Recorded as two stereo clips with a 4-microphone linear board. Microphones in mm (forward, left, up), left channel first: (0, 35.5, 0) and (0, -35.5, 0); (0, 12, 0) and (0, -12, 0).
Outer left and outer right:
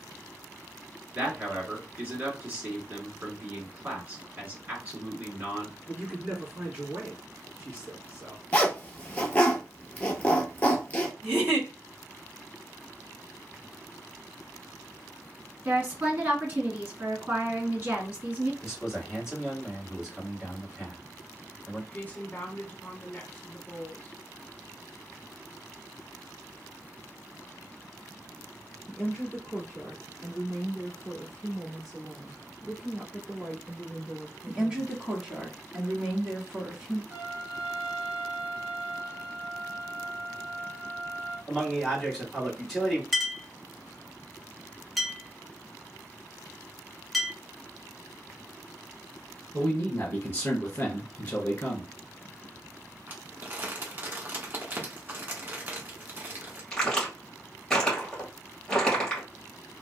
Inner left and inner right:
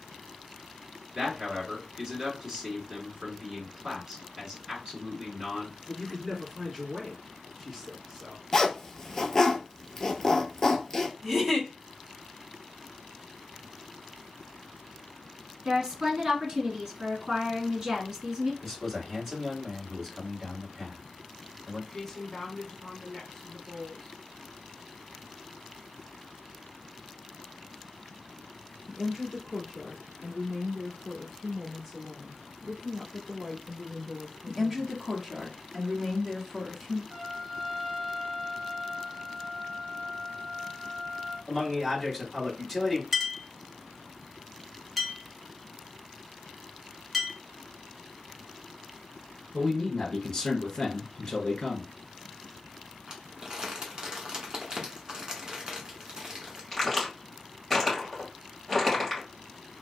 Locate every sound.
1.1 s a man speaking: 30° right (ahead or behind), 1.7 m
5.9 s a man speaking: 25° right (ahead or behind), 1.9 m
8.5 s a zipper: 20° left (ahead or behind), 0.9 m
11.2 s a giggle: 20° right (ahead or behind), 2.5 m
15.7 s a woman speaking: 35° right (ahead or behind), 1.8 m
18.6 s a man speaking: 10° right (ahead or behind), 2.5 m
21.9 s a woman speaking: 25° left (ahead or behind), 1.5 m
28.9 s a woman speaking: 5° right (ahead or behind), 1.8 m
34.5 s a woman speaking: 15° right (ahead or behind), 1.1 m
37.1 s a trumpet: 25° right (ahead or behind), 0.9 m
41.5 s a man speaking: centre (ahead or behind), 1.9 m
43.1 s a clink: centre (ahead or behind), 0.6 m
49.5 s a man speaking: 25° left (ahead or behind), 1.4 m
53.1 s crumpling: 30° right (ahead or behind), 1.1 m
56.7 s a crack: 5° left (ahead or behind), 2 m